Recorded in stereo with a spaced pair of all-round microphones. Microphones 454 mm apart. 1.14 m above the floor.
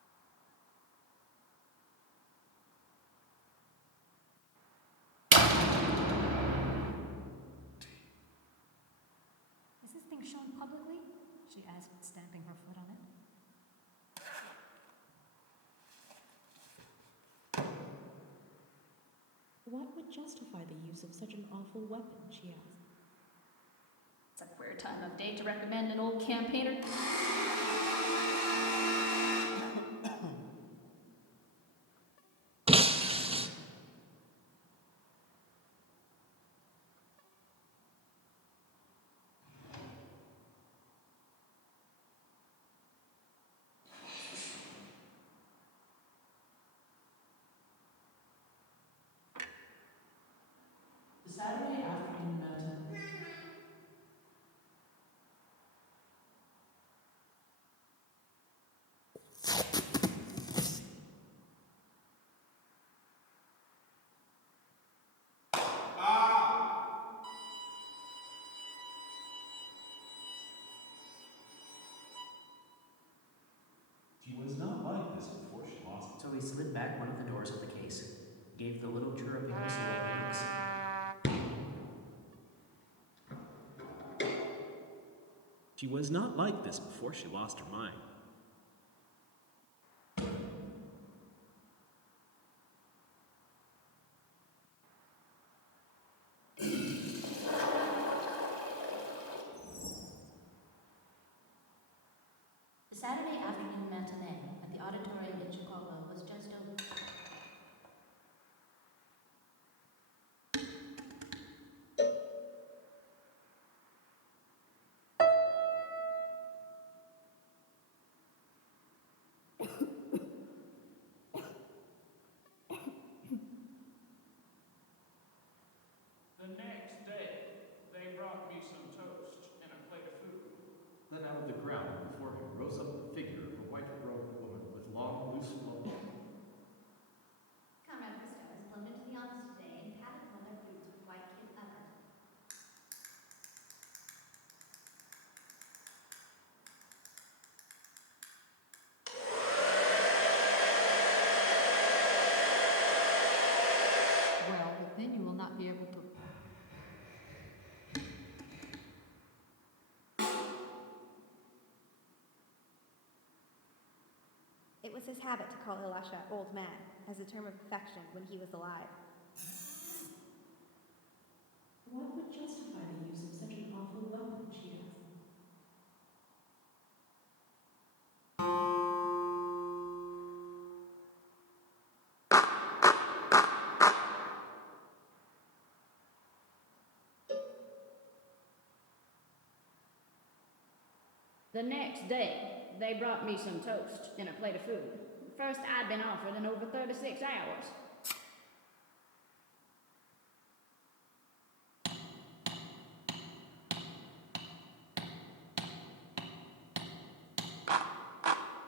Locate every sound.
5.3 s a door slam: 80° right, 1.7 m
7.8 s whispering: 60° left (ahead or behind), 1.1 m
9.8 s a woman speaking: 50° right (ahead or behind), 1.1 m
14.2 s a zipper: 65° right (ahead or behind), 1.0 m
19.7 s a woman speaking: 15° right (ahead or behind), 1.1 m
24.4 s a woman speaking: 70° left (ahead or behind), 1.6 m
26.8 s a blender: 60° left (ahead or behind), 3 m
29.6 s a cough: 60° left (ahead or behind), 1.1 m
32.7 s breaking glass: 15° right (ahead or behind), 0.5 m
39.4 s a drawer: 65° left (ahead or behind), 1.8 m
43.9 s a sneeze: 5° left (ahead or behind), 3.5 m
49.4 s a clunk: 45° right (ahead or behind), 0.8 m
51.2 s a woman speaking: 10° left (ahead or behind), 7 m
52.8 s a child speaking: 5° right (ahead or behind), 4 m
59.1 s tape being pulled: 10° left (ahead or behind), 0.6 m
65.5 s a scream: 85° left, 6.5 m
67.2 s a violin: 75° right (ahead or behind), 2.5 m
74.2 s a man speaking: 5° right (ahead or behind), 6 m
76.2 s a man speaking: 60° left (ahead or behind), 2.5 m
79.5 s a trumpet: 70° right (ahead or behind), 0.6 m
81.2 s a rattle: 25° left (ahead or behind), 2.5 m
85.8 s a man speaking: 30° right (ahead or behind), 0.8 m
90.2 s a thud: 45° left (ahead or behind), 3 m
96.6 s a toilet flushing: 70° left (ahead or behind), 1.9 m
99.5 s a whoosh: 35° left (ahead or behind), 1.3 m
102.9 s a woman speaking: 85° right, 2.5 m
106.8 s dishes clattering: 55° right (ahead or behind), 1.8 m
110.5 s dishes clattering: 70° right (ahead or behind), 1.1 m
112.0 s a cowbell: 25° left (ahead or behind), 0.6 m
115.2 s a piano: 50° right (ahead or behind), 1.1 m
119.6 s a cough: 40° left (ahead or behind), 0.6 m
126.4 s a woman speaking: 80° left, 3 m
131.1 s a man speaking: 45° left (ahead or behind), 2.5 m
135.8 s a snare drum: 15° left (ahead or behind), 4.5 m
137.8 s a woman speaking: 75° left (ahead or behind), 4 m
142.5 s cutlery clinking: 25° right (ahead or behind), 2.5 m
149.1 s a hair dryer: 25° left (ahead or behind), 2 m
154.4 s a woman speaking: 45° left (ahead or behind), 1.0 m
156.1 s breathing: 75° left (ahead or behind), 7.5 m
157.9 s dishes clattering: 5° left (ahead or behind), 1.1 m
160.2 s a snare drum: 25° right (ahead or behind), 3.5 m
164.8 s a woman speaking: 10° left (ahead or behind), 1.0 m
169.3 s a zipper: 55° right (ahead or behind), 1.6 m
171.9 s a woman speaking: 20° left (ahead or behind), 3.5 m
178.4 s a guitar: 40° left (ahead or behind), 1.6 m
182.3 s a clap: 5° left (ahead or behind), 0.6 m
187.3 s a cowbell: 30° right (ahead or behind), 1.0 m
191.5 s a woman speaking: 20° right (ahead or behind), 0.7 m
198.0 s a thud: 35° left (ahead or behind), 0.6 m
201.8 s hammering: 65° right (ahead or behind), 1.2 m
207.7 s a clap: 70° right (ahead or behind), 0.7 m